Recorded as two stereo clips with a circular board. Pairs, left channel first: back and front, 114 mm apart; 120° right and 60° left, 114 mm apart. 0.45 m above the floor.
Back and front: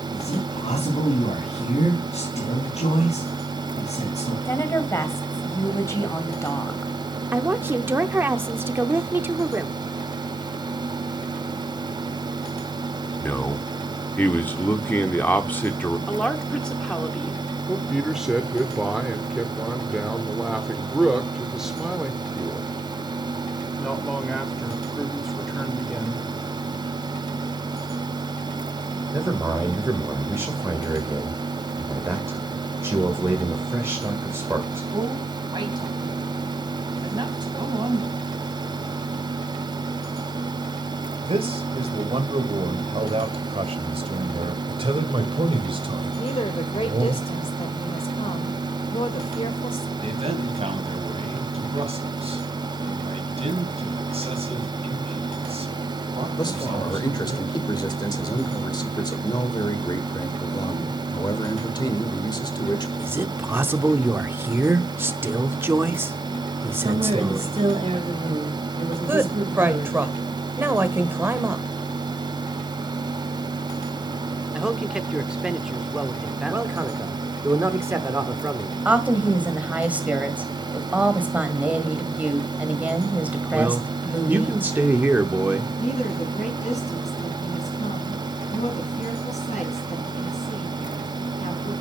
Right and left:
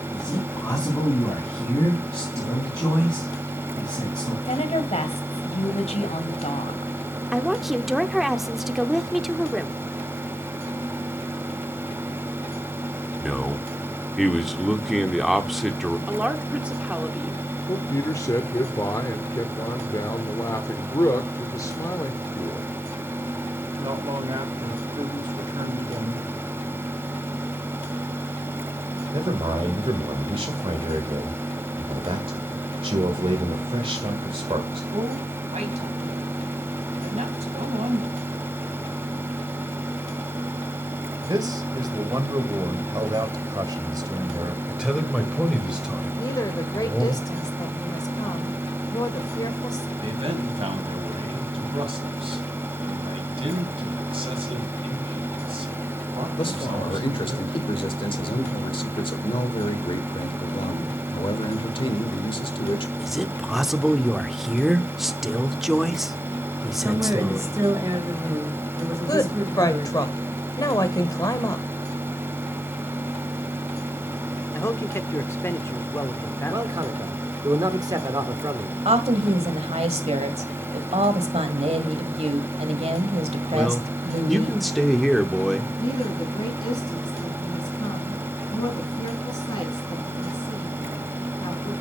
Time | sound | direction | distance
0.1 | a man speaking | straight behind | 4 m
4.5 | a woman speaking | 115° right | 2.0 m
7.3 | a woman speaking | 25° right | 0.8 m
13.2 | a man speaking | 145° left | 1.0 m
16.1 | a woman speaking | 115° left | 1.1 m
17.7 | a man speaking | 80° right | 0.9 m
23.8 | a man speaking | 85° left | 1.8 m
29.1 | a man speaking | 60° left | 2 m
34.9 | a woman speaking | 50° left | 3 m
41.2 | a man speaking | 10° left | 1.8 m
44.7 | a man speaking | 20° right | 2 m
46.2 | a woman speaking | 165° right | 1.8 m
50.0 | a man speaking | 25° left | 3.5 m
56.4 | a man speaking | 140° right | 1.4 m
63.0 | a man speaking | 25° right | 0.8 m
66.7 | a woman speaking | straight ahead | 2 m
69.1 | a woman speaking | 70° right | 1.4 m
74.5 | a man speaking | 75° right | 0.8 m
76.5 | a man speaking | 50° left | 1.1 m
78.8 | a woman speaking | 75° left | 1.8 m
83.5 | a man speaking | 35° right | 0.8 m
85.8 | a woman speaking | 170° right | 6 m